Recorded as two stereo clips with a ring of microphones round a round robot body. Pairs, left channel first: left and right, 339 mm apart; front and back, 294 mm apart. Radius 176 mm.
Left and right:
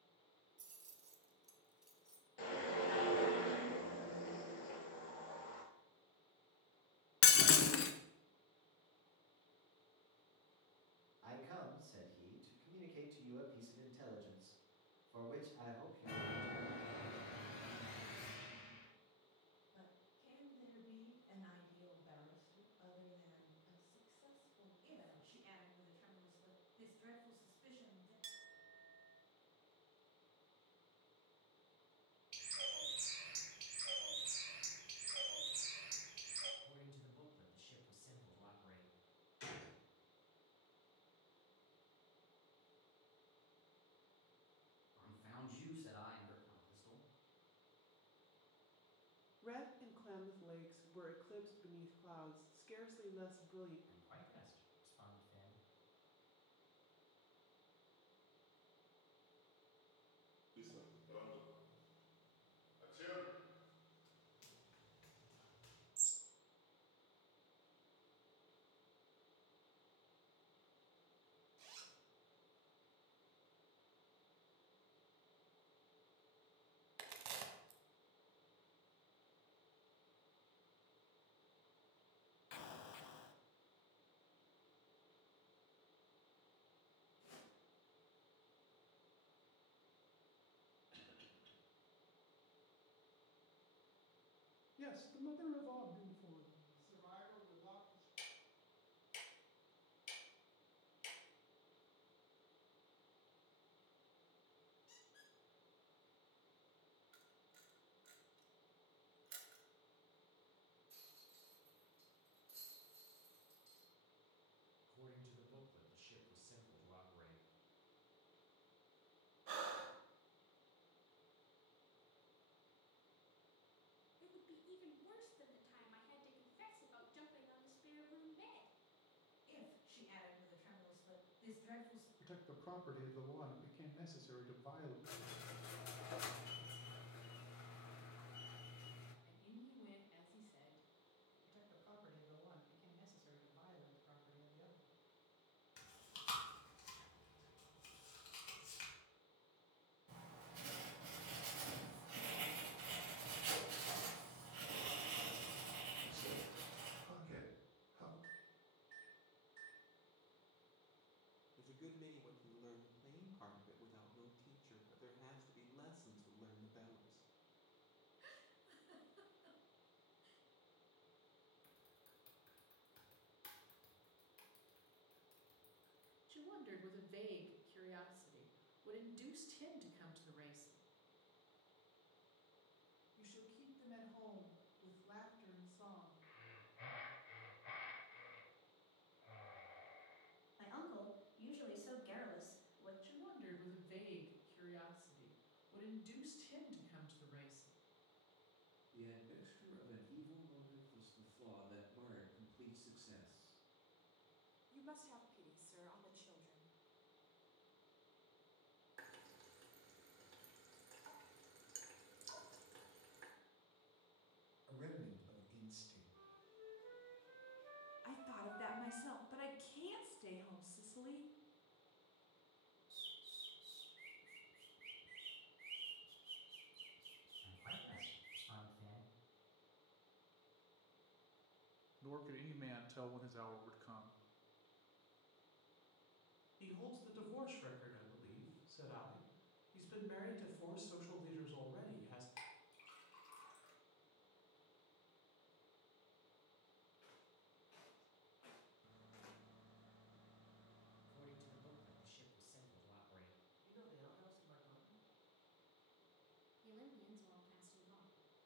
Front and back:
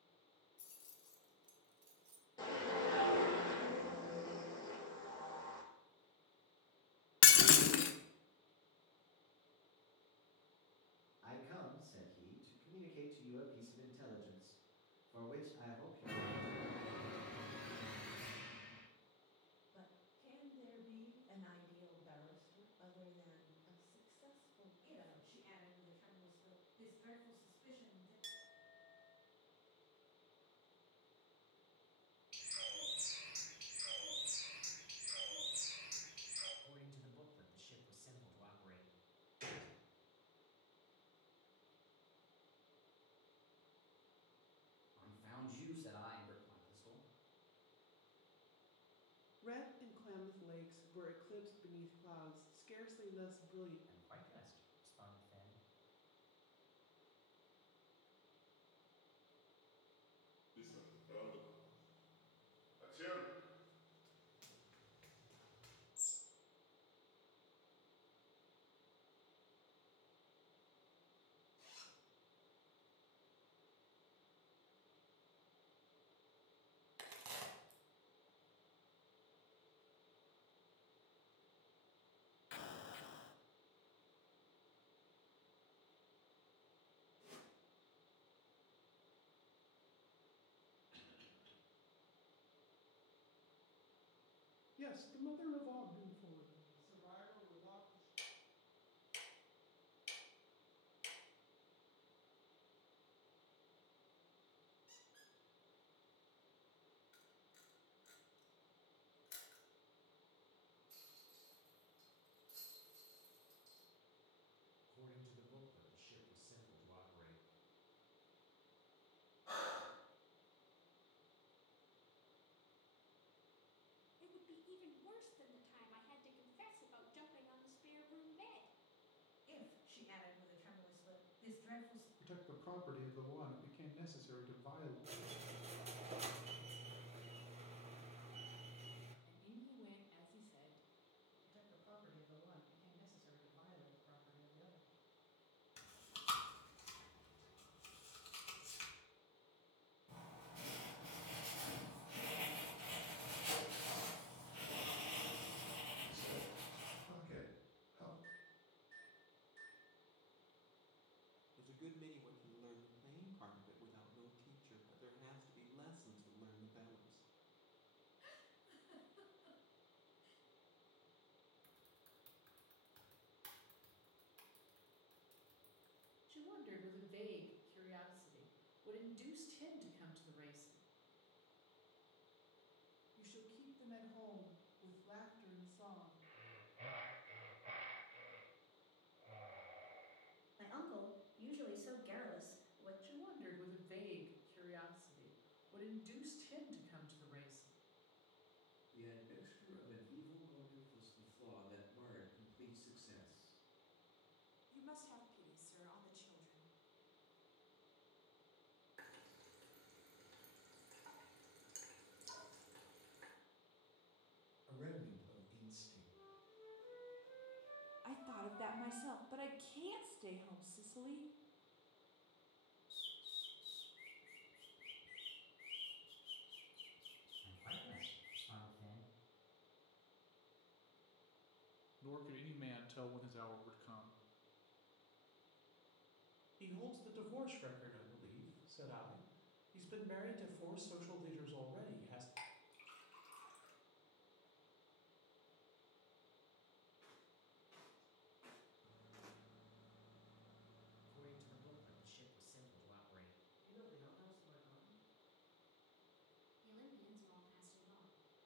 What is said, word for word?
I come, said he, to communicate to you a piece of intelligence, for which I hope you will enter. But can there be an ideal barrister other than a successful... Even though, she added with a tremulous little, this dreadful suspicion that... According to the booklet, the ship was simple to operate. I found you, said I, and gripped my pistol. Red and Klamath lakes were eclipsed beneath clouds scarcely less brilliant. And quite west, responded Finn. Listo, grabando. Acción. Yes, the mother of all beautiful women. Survivor without According to the booklet, the ship was simple to operate. It would be even worse than the time I had to confess about jumping on the spare room bed. If, she added with a tremulous lip, this dreadful... To protect the property of the law, and it became necessary to violate it. And in he went, as he said, to protect the property of the law, and it became necessary to violate the property of the other. There's a good many what can learn the playing part of it without no teacher, but there has to be lessons to learn the balance. She wondered with a vague curiosity what induced him to come to the racing. You shall keep them at home with laughter and song. My uncle, usually so garrulous, what she wondered with a vague curiosity what induced him to come to the racing. The admixture of an evil motive was the flaw that marred complete success. You must have pity, sir, on the children. A remnant of instinct. I thought of that myself, but I can't stay home, Cicely. Nor could any man tell when his hour would come. He holds the divorce record, I believe, said I. He's been married to four social leaders already, has... According to the booklet, the ship was simple to operate. You know the outhouse in my mountain? The Olympians are all past and gone.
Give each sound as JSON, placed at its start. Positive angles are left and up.
{"t": 0.6, "sound": "keys jangling", "azimuth_deg": -30, "distance_m": 1.0}
{"t": 2.4, "sound": "a whoosh", "azimuth_deg": 75, "distance_m": 2.0}
{"t": 7.2, "sound": "breaking glass", "azimuth_deg": 45, "distance_m": 0.6}
{"t": 11.2, "sound": "a man speaking", "azimuth_deg": -100, "distance_m": 3.5}
{"t": 16.0, "sound": "a chime", "azimuth_deg": 85, "distance_m": 2.0}
{"t": 19.7, "sound": "a woman speaking", "azimuth_deg": 75, "distance_m": 3.0}
{"t": 24.8, "sound": "a woman speaking", "azimuth_deg": -135, "distance_m": 4.0}
{"t": 28.2, "sound": "a clink", "azimuth_deg": -135, "distance_m": 0.9}
{"t": 32.3, "sound": "a bird", "azimuth_deg": -120, "distance_m": 4.0}
{"t": 36.6, "sound": "a man speaking", "azimuth_deg": 90, "distance_m": 3.5}
{"t": 39.4, "sound": "a gunshot", "azimuth_deg": 125, "distance_m": 1.8}
{"t": 45.0, "sound": "a man speaking", "azimuth_deg": 75, "distance_m": 2.5}
{"t": 49.4, "sound": "a woman speaking", "azimuth_deg": 10, "distance_m": 0.8}
{"t": 53.9, "sound": "a man speaking", "azimuth_deg": 105, "distance_m": 3.0}
{"t": 60.6, "sound": "running footsteps", "azimuth_deg": -40, "distance_m": 0.6}
{"t": 66.0, "sound": "a bird", "azimuth_deg": -60, "distance_m": 0.9}
{"t": 71.6, "sound": "a zipper", "azimuth_deg": -65, "distance_m": 1.0}
{"t": 77.0, "sound": "a crack", "azimuth_deg": -130, "distance_m": 0.9}
{"t": 82.5, "sound": "an explosion", "azimuth_deg": 50, "distance_m": 0.5}
{"t": 87.2, "sound": "a whoosh", "azimuth_deg": 95, "distance_m": 4.0}
{"t": 90.9, "sound": "a cough", "azimuth_deg": -140, "distance_m": 2.5}
{"t": 94.8, "sound": "a man speaking", "azimuth_deg": 45, "distance_m": 1.1}
{"t": 96.7, "sound": "a woman speaking", "azimuth_deg": -110, "distance_m": 3.5}
{"t": 98.2, "sound": "ticking", "azimuth_deg": 55, "distance_m": 3.0}
{"t": 104.9, "sound": "a squeak", "azimuth_deg": 95, "distance_m": 2.5}
{"t": 107.1, "sound": "a camera shutter", "azimuth_deg": -45, "distance_m": 1.4}
{"t": 110.9, "sound": "a rattle", "azimuth_deg": -160, "distance_m": 2.5}
{"t": 114.9, "sound": "a man speaking", "azimuth_deg": -120, "distance_m": 1.7}
{"t": 119.5, "sound": "breathing", "azimuth_deg": -80, "distance_m": 1.4}
{"t": 124.2, "sound": "a woman speaking", "azimuth_deg": 55, "distance_m": 1.3}
{"t": 129.5, "sound": "a woman speaking", "azimuth_deg": 80, "distance_m": 3.5}
{"t": 132.2, "sound": "a man speaking", "azimuth_deg": 30, "distance_m": 1.2}
{"t": 135.0, "sound": "a squeak", "azimuth_deg": 115, "distance_m": 0.7}
{"t": 139.2, "sound": "a woman speaking", "azimuth_deg": 70, "distance_m": 2.5}
{"t": 141.5, "sound": "a man speaking", "azimuth_deg": -120, "distance_m": 2.0}
{"t": 145.8, "sound": "chewing", "azimuth_deg": 70, "distance_m": 1.8}
{"t": 150.1, "sound": "writing", "azimuth_deg": -115, "distance_m": 4.0}
{"t": 156.0, "sound": "a man speaking", "azimuth_deg": -85, "distance_m": 3.5}
{"t": 158.2, "sound": "a microwave", "azimuth_deg": -75, "distance_m": 3.0}
{"t": 161.6, "sound": "a man speaking", "azimuth_deg": 145, "distance_m": 1.1}
{"t": 168.2, "sound": "a giggle", "azimuth_deg": -45, "distance_m": 1.9}
{"t": 171.6, "sound": "typing on a keyboard", "azimuth_deg": 150, "distance_m": 1.6}
{"t": 176.3, "sound": "a woman speaking", "azimuth_deg": -125, "distance_m": 1.1}
{"t": 183.2, "sound": "a woman speaking", "azimuth_deg": 70, "distance_m": 3.0}
{"t": 186.2, "sound": "breathing", "azimuth_deg": 115, "distance_m": 1.0}
{"t": 190.6, "sound": "a woman speaking", "azimuth_deg": 110, "distance_m": 4.0}
{"t": 193.0, "sound": "a woman speaking", "azimuth_deg": 100, "distance_m": 3.0}
{"t": 198.9, "sound": "a man speaking", "azimuth_deg": -35, "distance_m": 1.7}
{"t": 204.7, "sound": "a woman speaking", "azimuth_deg": -5, "distance_m": 1.3}
{"t": 209.0, "sound": "a running tap", "azimuth_deg": -135, "distance_m": 1.0}
{"t": 214.7, "sound": "a man speaking", "azimuth_deg": -105, "distance_m": 2.5}
{"t": 216.1, "sound": "a flute", "azimuth_deg": -110, "distance_m": 3.0}
{"t": 218.0, "sound": "a woman speaking", "azimuth_deg": 115, "distance_m": 0.9}
{"t": 222.9, "sound": "a bird", "azimuth_deg": -25, "distance_m": 1.4}
{"t": 227.4, "sound": "a man speaking", "azimuth_deg": -75, "distance_m": 3.0}
{"t": 232.0, "sound": "a man speaking", "azimuth_deg": -25, "distance_m": 0.7}
{"t": 236.6, "sound": "a woman speaking", "azimuth_deg": 120, "distance_m": 2.0}
{"t": 242.4, "sound": "a clink", "azimuth_deg": 65, "distance_m": 1.8}
{"t": 247.0, "sound": "footsteps", "azimuth_deg": 100, "distance_m": 3.5}
{"t": 248.8, "sound": "a microwave", "azimuth_deg": -45, "distance_m": 1.9}
{"t": 251.1, "sound": "a man speaking", "azimuth_deg": 35, "distance_m": 2.0}
{"t": 253.6, "sound": "a man speaking", "azimuth_deg": -90, "distance_m": 4.0}
{"t": 256.6, "sound": "a woman speaking", "azimuth_deg": -155, "distance_m": 2.0}